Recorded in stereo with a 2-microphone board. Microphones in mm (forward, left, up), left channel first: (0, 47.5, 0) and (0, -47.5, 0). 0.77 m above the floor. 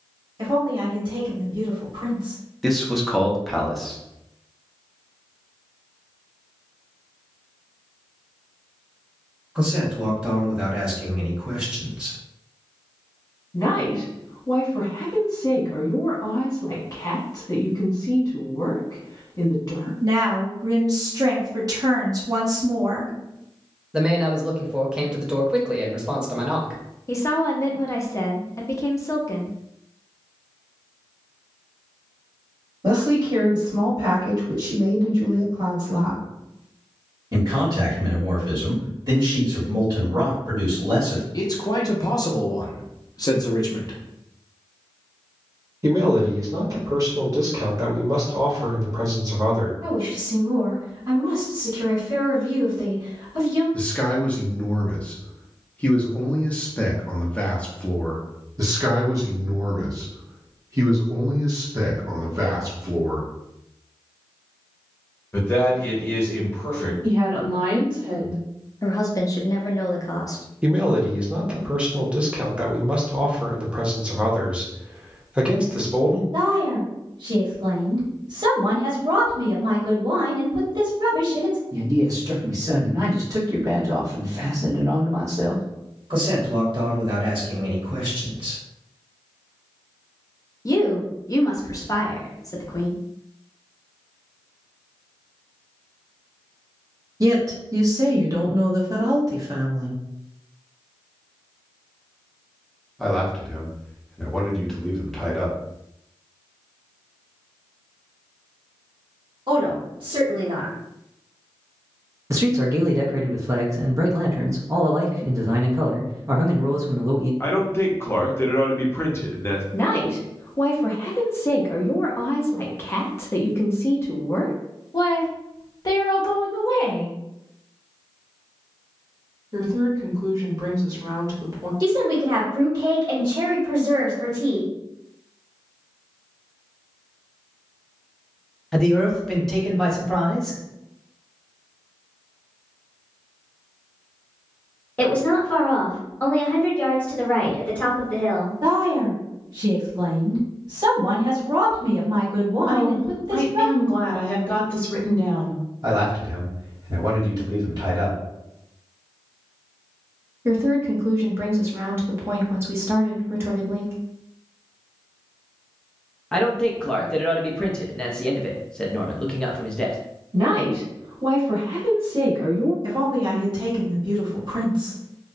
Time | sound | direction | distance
0.4 | a woman speaking | 55° right (ahead or behind) | 1.6 m
2.6 | a man speaking | centre (ahead or behind) | 0.6 m
9.6 | a man speaking | 10° right (ahead or behind) | 1.1 m
13.5 | a woman speaking | 40° left (ahead or behind) | 1.2 m
20.0 | a woman speaking | 40° right (ahead or behind) | 0.7 m
23.9 | a man speaking | 10° right (ahead or behind) | 0.7 m
27.1 | a woman speaking | 35° left (ahead or behind) | 0.5 m
32.8 | a woman speaking | 50° right (ahead or behind) | 1.5 m
37.3 | a man speaking | 45° right (ahead or behind) | 1.4 m
41.3 | a man speaking | 45° left (ahead or behind) | 0.6 m
45.8 | a man speaking | 40° right (ahead or behind) | 1.2 m
49.8 | a woman speaking | 45° right (ahead or behind) | 1.7 m
53.7 | a man speaking | 15° left (ahead or behind) | 0.7 m
58.6 | a man speaking | 40° right (ahead or behind) | 0.8 m
65.3 | a man speaking | 25° left (ahead or behind) | 1.2 m
67.0 | a woman speaking | 60° right (ahead or behind) | 1.4 m
68.8 | a woman speaking | 40° left (ahead or behind) | 0.5 m
70.6 | a man speaking | 10° right (ahead or behind) | 0.7 m
76.3 | a woman speaking | 50° right (ahead or behind) | 1.2 m
81.7 | a man speaking | 35° right (ahead or behind) | 1.0 m
86.1 | a man speaking | 60° right (ahead or behind) | 1.3 m
90.7 | a woman speaking | 35° left (ahead or behind) | 0.6 m
97.2 | a woman speaking | 40° right (ahead or behind) | 0.8 m
103.0 | a man speaking | centre (ahead or behind) | 0.8 m
109.5 | a woman speaking | 60° right (ahead or behind) | 1.2 m
112.3 | a man speaking | 30° right (ahead or behind) | 0.5 m
117.4 | a man speaking | 30° left (ahead or behind) | 0.6 m
119.7 | a woman speaking | 25° left (ahead or behind) | 0.6 m
124.9 | a woman speaking | 45° left (ahead or behind) | 0.6 m
129.5 | a woman speaking | 40° right (ahead or behind) | 1.2 m
131.8 | a woman speaking | 50° right (ahead or behind) | 1.5 m
138.7 | a man speaking | 5° left (ahead or behind) | 0.9 m
145.0 | a woman speaking | 15° left (ahead or behind) | 1.1 m
148.6 | a woman speaking | 50° right (ahead or behind) | 1.6 m
152.7 | a woman speaking | 15° left (ahead or behind) | 1.0 m
155.8 | a man speaking | 55° right (ahead or behind) | 1.4 m
160.4 | a woman speaking | 25° right (ahead or behind) | 0.7 m
166.3 | a man speaking | 10° left (ahead or behind) | 0.5 m
170.3 | a woman speaking | 75° right (ahead or behind) | 1.3 m
172.8 | a woman speaking | 55° right (ahead or behind) | 1.1 m